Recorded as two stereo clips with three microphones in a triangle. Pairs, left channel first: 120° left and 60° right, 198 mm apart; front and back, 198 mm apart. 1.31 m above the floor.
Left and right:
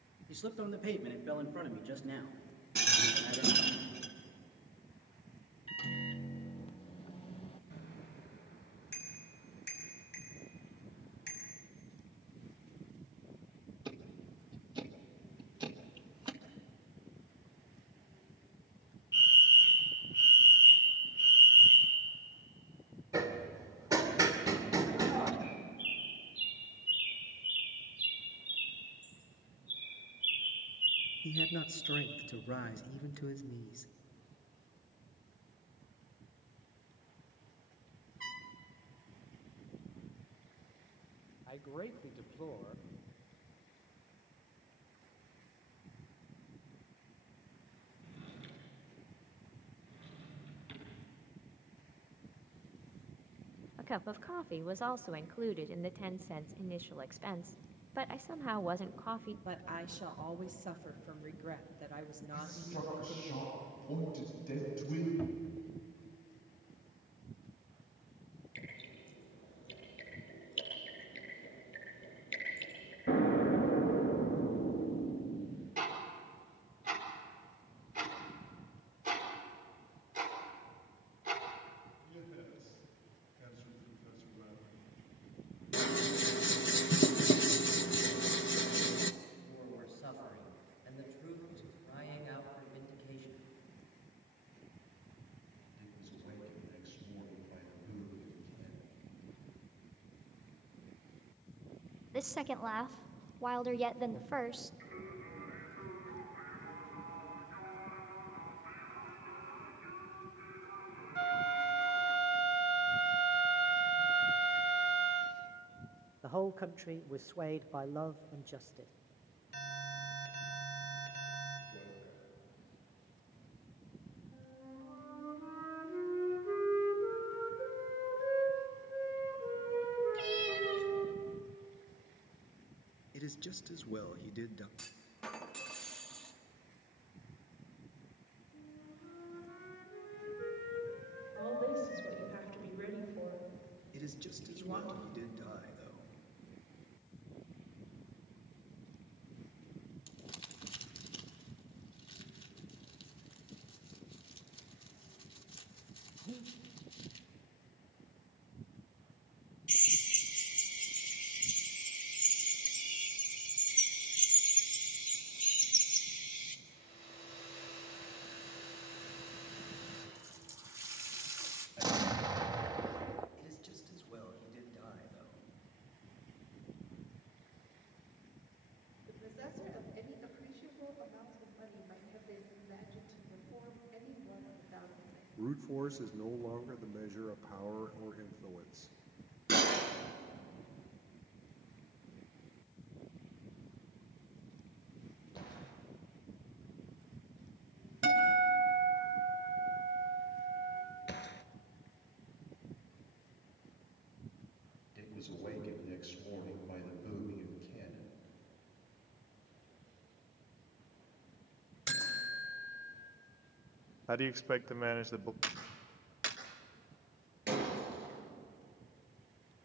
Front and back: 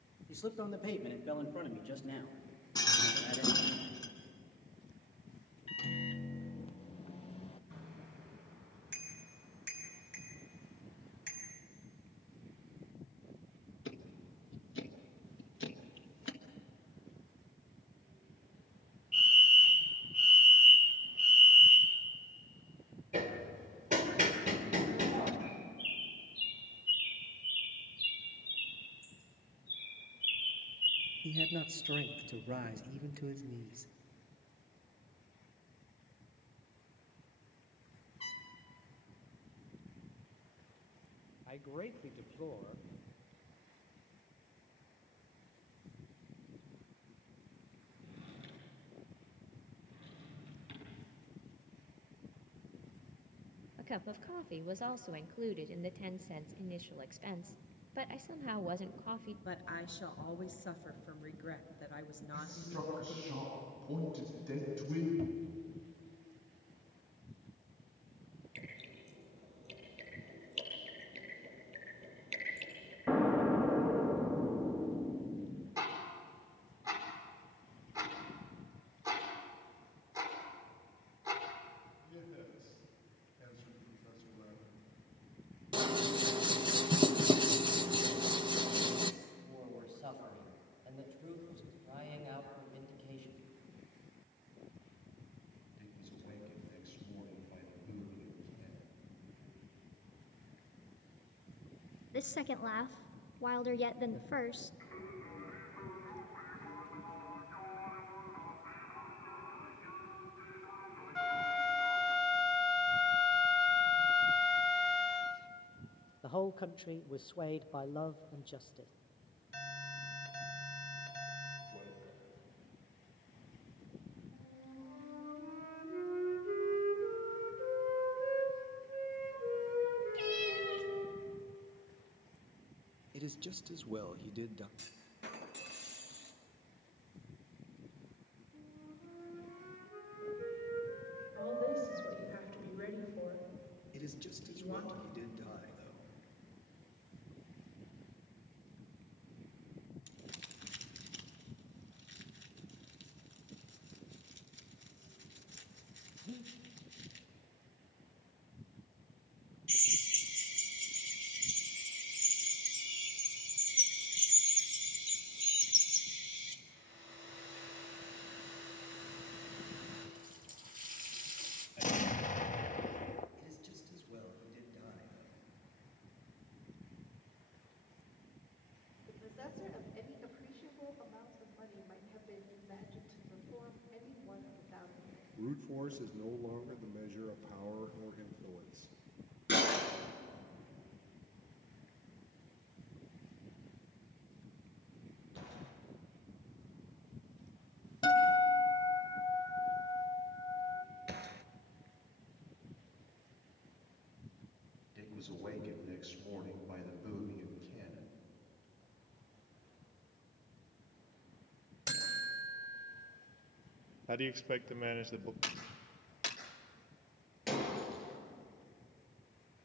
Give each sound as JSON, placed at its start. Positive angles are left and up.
{"t": 0.3, "sound": "a man speaking", "azimuth_deg": -75, "distance_m": 1.8}
{"t": 2.8, "sound": "a rattle", "azimuth_deg": -65, "distance_m": 2.0}
{"t": 5.7, "sound": "a microwave", "azimuth_deg": 60, "distance_m": 0.7}
{"t": 7.7, "sound": "a bicycle bell", "azimuth_deg": 150, "distance_m": 5.5}
{"t": 13.8, "sound": "ticking", "azimuth_deg": 5, "distance_m": 1.4}
{"t": 19.1, "sound": "a fire alarm", "azimuth_deg": 135, "distance_m": 3.5}
{"t": 23.1, "sound": "hammering", "azimuth_deg": -130, "distance_m": 2.5}
{"t": 25.4, "sound": "a bird", "azimuth_deg": -140, "distance_m": 7.5}
{"t": 31.2, "sound": "a man speaking", "azimuth_deg": 135, "distance_m": 0.8}
{"t": 38.2, "sound": "a trumpet", "azimuth_deg": -60, "distance_m": 2.0}
{"t": 41.5, "sound": "a man speaking", "azimuth_deg": 55, "distance_m": 0.9}
{"t": 48.0, "sound": "a drawer", "azimuth_deg": -120, "distance_m": 9.0}
{"t": 53.8, "sound": "a woman speaking", "azimuth_deg": -140, "distance_m": 0.6}
{"t": 59.5, "sound": "a woman speaking", "azimuth_deg": -15, "distance_m": 1.4}
{"t": 62.3, "sound": "a man speaking", "azimuth_deg": 165, "distance_m": 6.5}
{"t": 65.2, "sound": "a cupboard door", "azimuth_deg": -165, "distance_m": 0.9}
{"t": 68.5, "sound": "dripping", "azimuth_deg": 125, "distance_m": 8.0}
{"t": 73.1, "sound": "an explosion", "azimuth_deg": 100, "distance_m": 1.9}
{"t": 75.8, "sound": "ticking", "azimuth_deg": -105, "distance_m": 5.0}
{"t": 82.0, "sound": "a man speaking", "azimuth_deg": -65, "distance_m": 8.5}
{"t": 85.7, "sound": "scissors", "azimuth_deg": 115, "distance_m": 1.0}
{"t": 89.2, "sound": "a man speaking", "azimuth_deg": 130, "distance_m": 7.0}
{"t": 95.8, "sound": "a man speaking", "azimuth_deg": -40, "distance_m": 9.5}
{"t": 102.1, "sound": "a woman speaking", "azimuth_deg": 30, "distance_m": 0.6}
{"t": 104.8, "sound": "singing", "azimuth_deg": -75, "distance_m": 5.5}
{"t": 111.2, "sound": "a flute", "azimuth_deg": 90, "distance_m": 1.5}
{"t": 116.2, "sound": "a man speaking", "azimuth_deg": -5, "distance_m": 0.5}
{"t": 119.5, "sound": "an alarm", "azimuth_deg": 155, "distance_m": 4.5}
{"t": 121.7, "sound": "a man speaking", "azimuth_deg": 150, "distance_m": 6.0}
{"t": 124.3, "sound": "a flute", "azimuth_deg": -140, "distance_m": 5.0}
{"t": 130.1, "sound": "a cat meowing", "azimuth_deg": -45, "distance_m": 2.5}
{"t": 133.1, "sound": "a man speaking", "azimuth_deg": 115, "distance_m": 0.7}
{"t": 134.8, "sound": "a clunk", "azimuth_deg": -155, "distance_m": 2.0}
{"t": 138.5, "sound": "a flute", "azimuth_deg": 140, "distance_m": 7.5}
{"t": 141.3, "sound": "a woman speaking", "azimuth_deg": -35, "distance_m": 6.0}
{"t": 143.9, "sound": "a man speaking", "azimuth_deg": -40, "distance_m": 3.0}
{"t": 150.1, "sound": "crumpling", "azimuth_deg": 180, "distance_m": 1.6}
{"t": 156.2, "sound": "breathing", "azimuth_deg": -125, "distance_m": 1.5}
{"t": 159.7, "sound": "a drill", "azimuth_deg": 170, "distance_m": 2.0}
{"t": 166.7, "sound": "a hair dryer", "azimuth_deg": 180, "distance_m": 8.5}
{"t": 170.2, "sound": "a running tap", "azimuth_deg": -135, "distance_m": 1.6}
{"t": 171.8, "sound": "an explosion", "azimuth_deg": 0, "distance_m": 0.8}
{"t": 173.4, "sound": "a man speaking", "azimuth_deg": -145, "distance_m": 5.0}
{"t": 179.1, "sound": "a woman speaking", "azimuth_deg": -85, "distance_m": 5.0}
{"t": 185.4, "sound": "a man speaking", "azimuth_deg": -135, "distance_m": 0.9}
{"t": 189.5, "sound": "breaking glass", "azimuth_deg": -30, "distance_m": 7.0}
{"t": 195.3, "sound": "a gunshot", "azimuth_deg": -170, "distance_m": 7.5}
{"t": 198.0, "sound": "a guitar", "azimuth_deg": -65, "distance_m": 3.5}
{"t": 201.1, "sound": "a gunshot", "azimuth_deg": 150, "distance_m": 0.7}
{"t": 204.9, "sound": "a man speaking", "azimuth_deg": 160, "distance_m": 6.0}
{"t": 211.9, "sound": "a buzzer", "azimuth_deg": 130, "distance_m": 5.5}
{"t": 214.1, "sound": "a man speaking", "azimuth_deg": -135, "distance_m": 0.5}
{"t": 215.4, "sound": "a clap", "azimuth_deg": -55, "distance_m": 2.5}
{"t": 217.5, "sound": "breaking glass", "azimuth_deg": -90, "distance_m": 7.0}